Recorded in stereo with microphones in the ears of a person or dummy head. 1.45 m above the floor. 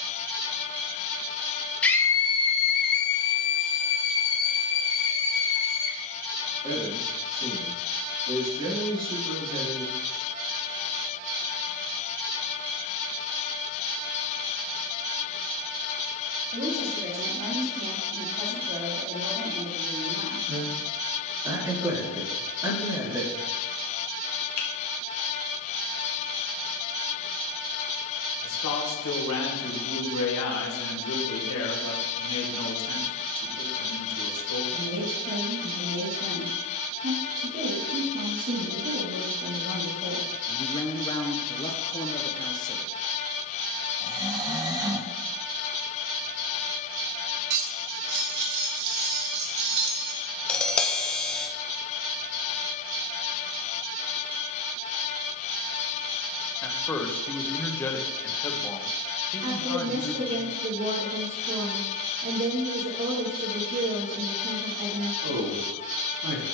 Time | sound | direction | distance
1.8 | a scream | 10° left (ahead or behind) | 1.2 m
6.6 | a man speaking | 25° right (ahead or behind) | 3 m
16.5 | a woman speaking | 40° right (ahead or behind) | 2.5 m
20.5 | a man speaking | 15° right (ahead or behind) | 3 m
24.6 | a finger snap | 75° left (ahead or behind) | 1.2 m
28.4 | a man speaking | 80° left | 2 m
34.7 | a woman speaking | 45° right (ahead or behind) | 2.5 m
40.5 | a man speaking | 20° left (ahead or behind) | 0.8 m
44.0 | snoring | 20° right (ahead or behind) | 0.9 m
47.5 | cutlery clinking | 55° right (ahead or behind) | 0.9 m
50.5 | tapping | 5° left (ahead or behind) | 0.7 m
56.6 | a man speaking | 15° left (ahead or behind) | 0.8 m
59.4 | a woman speaking | 40° right (ahead or behind) | 1.1 m
65.2 | a man speaking | 50° right (ahead or behind) | 1.5 m